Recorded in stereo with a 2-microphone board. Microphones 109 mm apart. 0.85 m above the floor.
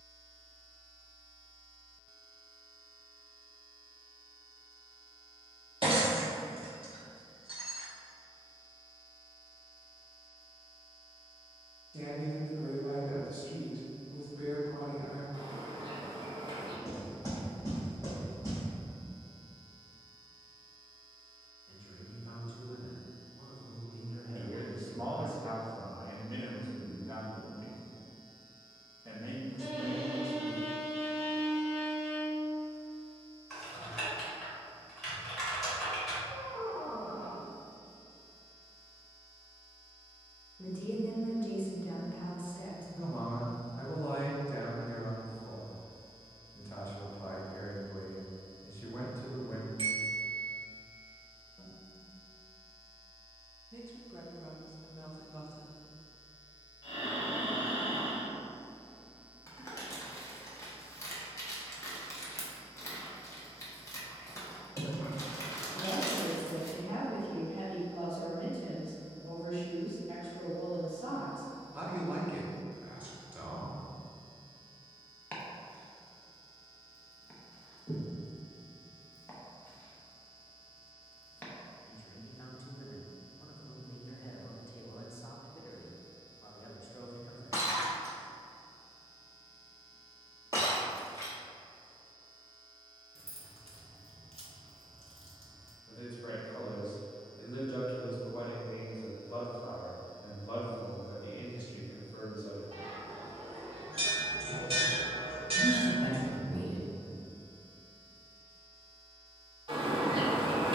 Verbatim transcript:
Standing in the gray light of the street with bare brawny arm. Entering, he found two women, one of whom leaned her head. Where the smallest outcry and minnows would be found working. And they Medea then led Jason down the palace steps. No, Mama, I will lie down here on the floor. Natasha replied irritably, and she went to the window. Mix with breadcrumbs and melted butter. That's what you have with you, heavy gloves or mittens, overshoes, extra woolen socks. How do you like it? asked Tom. Entering, he found two women, one of whom leaned her head on the table and sobbed bitterly, while the other strove to comfort her. With its bright colors, it lived up to those poetic names of Bloodflower and Bloodflow that the industry confers of it.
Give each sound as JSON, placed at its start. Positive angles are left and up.
{"t": 5.8, "sound": "breaking glass", "side_deg": -55, "distance_m": 1.0}
{"t": 11.9, "sound": "a woman speaking", "side_deg": -40, "distance_m": 1.0}
{"t": 15.3, "sound": "a bird", "side_deg": -45, "distance_m": 0.9}
{"t": 16.9, "sound": "knocking", "side_deg": -35, "distance_m": 1.6}
{"t": 21.7, "sound": "a man speaking", "side_deg": -55, "distance_m": 1.3}
{"t": 24.4, "sound": "a man speaking", "side_deg": -30, "distance_m": 1.0}
{"t": 29.6, "sound": "a violin", "side_deg": 0, "distance_m": 1.9}
{"t": 33.5, "sound": "typing on a keyboard", "side_deg": 0, "distance_m": 1.3}
{"t": 36.2, "sound": "a squeak", "side_deg": -40, "distance_m": 1.0}
{"t": 40.6, "sound": "a woman speaking", "side_deg": 15, "distance_m": 0.9}
{"t": 43.0, "sound": "a man speaking", "side_deg": 25, "distance_m": 0.8}
{"t": 49.8, "sound": "a bell", "side_deg": -65, "distance_m": 1.6}
{"t": 51.6, "sound": "a guitar", "side_deg": 15, "distance_m": 1.1}
{"t": 53.7, "sound": "a woman speaking", "side_deg": -25, "distance_m": 0.7}
{"t": 56.8, "sound": "breathing", "side_deg": 55, "distance_m": 1.0}
{"t": 59.5, "sound": "crumpling", "side_deg": 25, "distance_m": 0.9}
{"t": 65.7, "sound": "a woman speaking", "side_deg": -50, "distance_m": 1.5}
{"t": 71.7, "sound": "a man speaking", "side_deg": -15, "distance_m": 0.9}
{"t": 75.3, "sound": "chopping", "side_deg": 15, "distance_m": 0.7}
{"t": 81.9, "sound": "a man speaking", "side_deg": 25, "distance_m": 0.7}
{"t": 87.5, "sound": "breaking glass", "side_deg": -30, "distance_m": 1.8}
{"t": 93.2, "sound": "keys jangling", "side_deg": -70, "distance_m": 0.7}
{"t": 95.9, "sound": "a man speaking", "side_deg": 45, "distance_m": 1.2}
{"t": 102.7, "sound": "a bell", "side_deg": -60, "distance_m": 1.6}
{"t": 105.5, "sound": "a man speaking", "side_deg": -55, "distance_m": 1.5}
{"t": 109.7, "sound": "a bird", "side_deg": -55, "distance_m": 0.8}